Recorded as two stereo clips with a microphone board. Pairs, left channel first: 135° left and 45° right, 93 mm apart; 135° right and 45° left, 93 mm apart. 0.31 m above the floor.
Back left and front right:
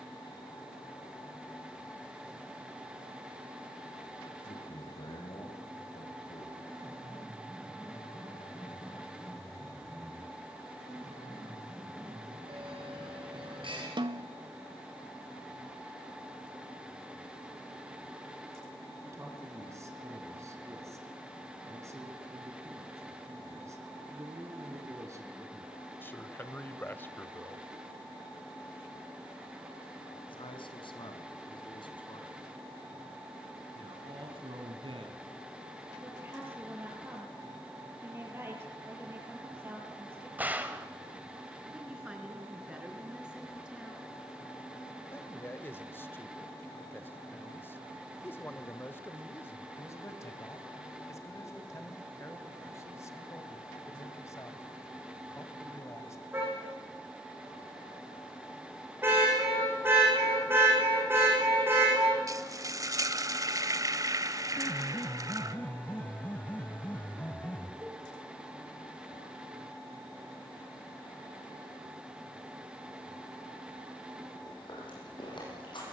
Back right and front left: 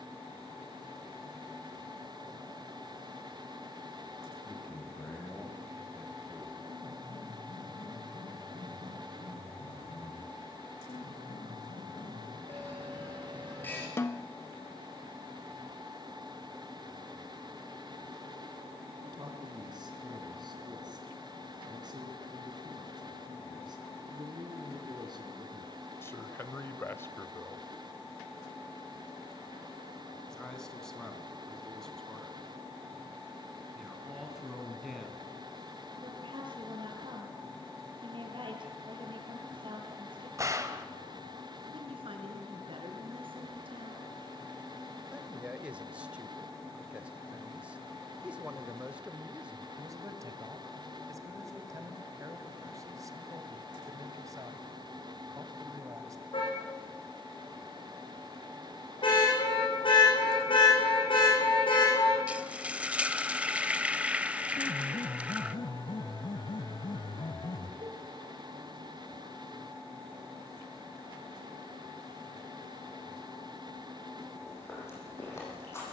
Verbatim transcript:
Sir Henry Baskerville. His eyes stood smiling, his voice was hard. He called to own him. But the castle will not come. He may write, or he may come himself and speak. Couldn't you find anything better than this in the town? Crimea isn't stupid, protested Bernice. He's one of the most amusing. He was a good take-off. As good as Lieutenant Eric Percy Skinner could make himself. Comfortably relaxed.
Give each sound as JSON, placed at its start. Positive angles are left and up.
{"t": 4.5, "sound": "a man speaking", "azimuth_deg": 160, "distance_m": 6.0}
{"t": 6.7, "sound": "a piano", "azimuth_deg": -140, "distance_m": 5.0}
{"t": 12.5, "sound": "a bell", "azimuth_deg": -65, "distance_m": 7.0}
{"t": 14.0, "sound": "a snare drum", "azimuth_deg": -70, "distance_m": 0.7}
{"t": 19.0, "sound": "a man speaking", "azimuth_deg": 10, "distance_m": 4.0}
{"t": 26.0, "sound": "a man speaking", "azimuth_deg": -175, "distance_m": 1.1}
{"t": 30.3, "sound": "a man speaking", "azimuth_deg": 145, "distance_m": 2.5}
{"t": 33.8, "sound": "a man speaking", "azimuth_deg": -40, "distance_m": 3.0}
{"t": 36.0, "sound": "a woman speaking", "azimuth_deg": 20, "distance_m": 6.5}
{"t": 40.4, "sound": "a gunshot", "azimuth_deg": 15, "distance_m": 1.8}
{"t": 41.7, "sound": "a woman speaking", "azimuth_deg": 35, "distance_m": 4.0}
{"t": 45.1, "sound": "a man speaking", "azimuth_deg": 105, "distance_m": 1.0}
{"t": 49.8, "sound": "a man speaking", "azimuth_deg": 85, "distance_m": 2.5}
{"t": 56.3, "sound": "a car horn", "azimuth_deg": -110, "distance_m": 9.0}
{"t": 62.3, "sound": "frying", "azimuth_deg": -25, "distance_m": 0.8}
{"t": 64.5, "sound": "a piano", "azimuth_deg": -155, "distance_m": 1.5}
{"t": 67.8, "sound": "a cowbell", "azimuth_deg": 25, "distance_m": 4.0}
{"t": 74.5, "sound": "chewing", "azimuth_deg": 165, "distance_m": 9.5}